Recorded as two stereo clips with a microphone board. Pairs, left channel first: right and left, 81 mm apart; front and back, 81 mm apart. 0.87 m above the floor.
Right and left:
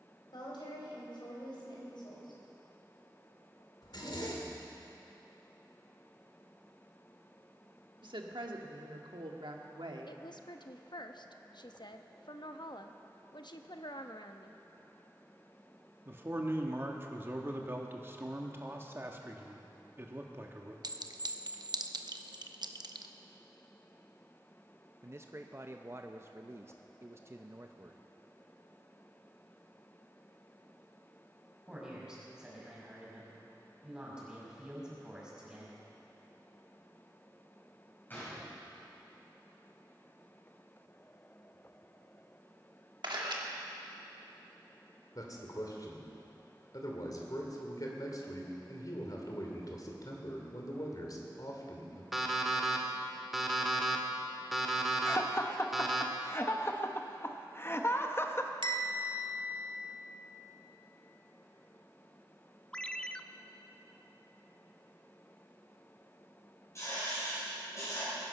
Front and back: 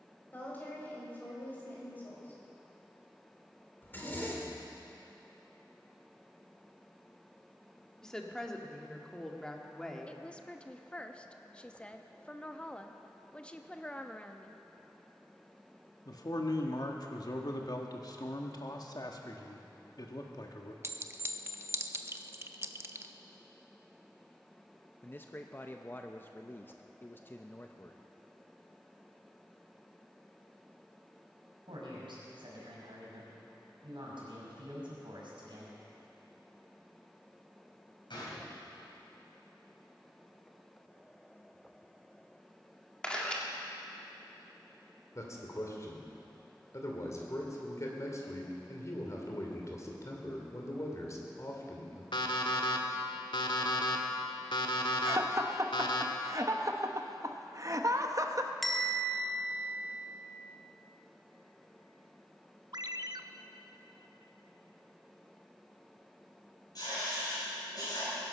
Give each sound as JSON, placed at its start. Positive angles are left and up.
{"t": 0.3, "sound": "a woman speaking", "azimuth_deg": -65, "distance_m": 4.5}
{"t": 3.8, "sound": "a zipper", "azimuth_deg": -65, "distance_m": 2.5}
{"t": 8.0, "sound": "a woman speaking", "azimuth_deg": 85, "distance_m": 1.5}
{"t": 10.1, "sound": "a woman speaking", "azimuth_deg": -75, "distance_m": 0.8}
{"t": 16.1, "sound": "a man speaking", "azimuth_deg": 30, "distance_m": 1.5}
{"t": 20.8, "sound": "a clink", "azimuth_deg": 120, "distance_m": 0.6}
{"t": 25.0, "sound": "a man speaking", "azimuth_deg": 50, "distance_m": 0.7}
{"t": 31.7, "sound": "a man speaking", "azimuth_deg": 170, "distance_m": 5.5}
{"t": 38.1, "sound": "a gunshot", "azimuth_deg": -25, "distance_m": 6.0}
{"t": 43.0, "sound": "a camera shutter", "azimuth_deg": 80, "distance_m": 1.8}
{"t": 45.1, "sound": "a man speaking", "azimuth_deg": -50, "distance_m": 2.5}
{"t": 52.1, "sound": "an alarm clock", "azimuth_deg": 5, "distance_m": 1.4}
{"t": 55.0, "sound": "laughter", "azimuth_deg": -140, "distance_m": 1.0}
{"t": 58.6, "sound": "a bell", "azimuth_deg": 90, "distance_m": 1.1}
{"t": 62.7, "sound": "a ringtone", "azimuth_deg": -165, "distance_m": 0.5}
{"t": 66.8, "sound": "writing", "azimuth_deg": -35, "distance_m": 7.0}